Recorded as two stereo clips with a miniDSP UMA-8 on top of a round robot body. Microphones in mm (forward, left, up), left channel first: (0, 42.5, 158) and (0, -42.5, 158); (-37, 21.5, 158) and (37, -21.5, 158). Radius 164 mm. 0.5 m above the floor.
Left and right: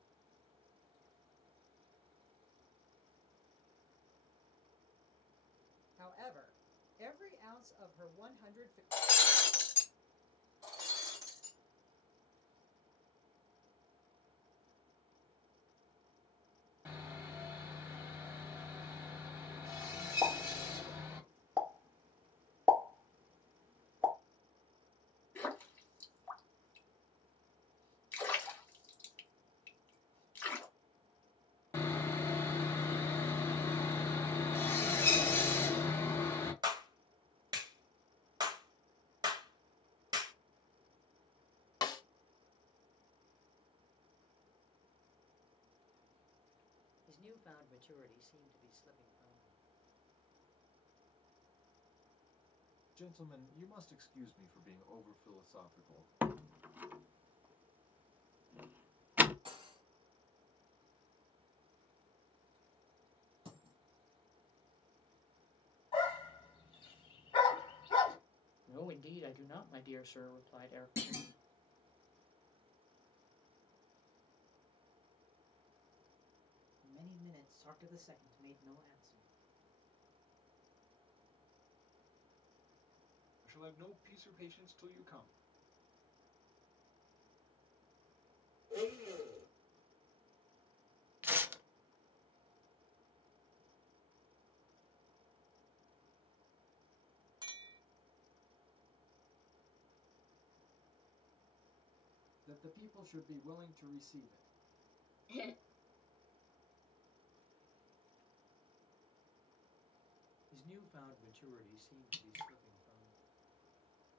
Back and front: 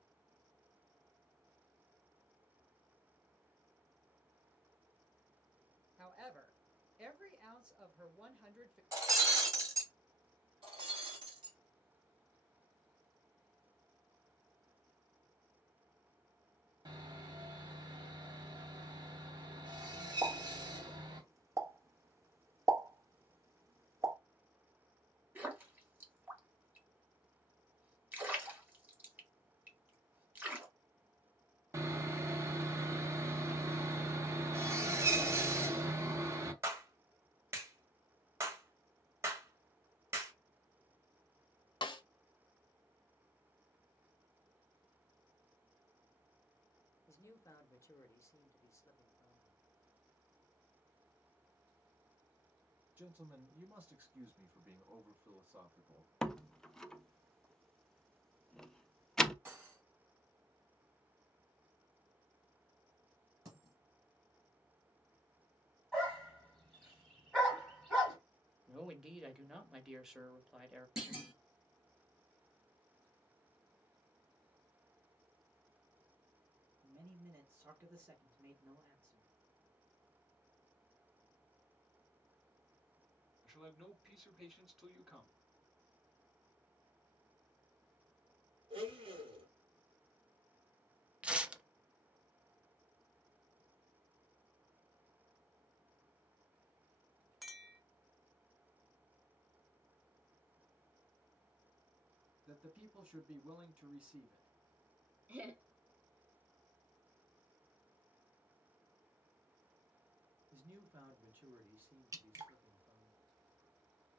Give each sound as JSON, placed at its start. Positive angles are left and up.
{"t": 6.0, "sound": "a woman speaking", "azimuth_deg": -105, "distance_m": 1.0}
{"t": 8.9, "sound": "breaking glass", "azimuth_deg": 25, "distance_m": 1.0}
{"t": 10.6, "sound": "breaking glass", "azimuth_deg": -40, "distance_m": 0.9}
{"t": 16.9, "sound": "sawing", "azimuth_deg": -30, "distance_m": 1.8}
{"t": 20.2, "sound": "a pop", "azimuth_deg": -35, "distance_m": 1.0}
{"t": 25.4, "sound": "a splash", "azimuth_deg": 30, "distance_m": 1.6}
{"t": 31.7, "sound": "sawing", "azimuth_deg": 30, "distance_m": 0.7}
{"t": 36.6, "sound": "a clap", "azimuth_deg": -80, "distance_m": 1.3}
{"t": 41.8, "sound": "a snare drum", "azimuth_deg": 125, "distance_m": 0.7}
{"t": 47.1, "sound": "a man speaking", "azimuth_deg": 160, "distance_m": 0.9}
{"t": 53.0, "sound": "a man speaking", "azimuth_deg": 20, "distance_m": 1.0}
{"t": 56.2, "sound": "a door slam", "azimuth_deg": -135, "distance_m": 0.6}
{"t": 59.5, "sound": "cutlery clinking", "azimuth_deg": -100, "distance_m": 1.2}
{"t": 63.5, "sound": "a dropped coin", "azimuth_deg": -85, "distance_m": 1.2}
{"t": 65.9, "sound": "a dog barking", "azimuth_deg": 60, "distance_m": 1.0}
{"t": 68.7, "sound": "a man speaking", "azimuth_deg": 55, "distance_m": 1.0}
{"t": 71.0, "sound": "a clunk", "azimuth_deg": -105, "distance_m": 1.4}
{"t": 76.8, "sound": "a man speaking", "azimuth_deg": -80, "distance_m": 1.2}
{"t": 83.4, "sound": "a man speaking", "azimuth_deg": -115, "distance_m": 1.5}
{"t": 88.7, "sound": "a blender", "azimuth_deg": -35, "distance_m": 1.0}
{"t": 91.2, "sound": "tearing paper", "azimuth_deg": -85, "distance_m": 0.6}
{"t": 97.4, "sound": "a clink", "azimuth_deg": -120, "distance_m": 0.6}
{"t": 102.5, "sound": "a man speaking", "azimuth_deg": -100, "distance_m": 1.6}
{"t": 105.3, "sound": "laughter", "azimuth_deg": 15, "distance_m": 1.2}
{"t": 110.5, "sound": "a man speaking", "azimuth_deg": 10, "distance_m": 1.2}
{"t": 112.1, "sound": "dripping", "azimuth_deg": -35, "distance_m": 0.8}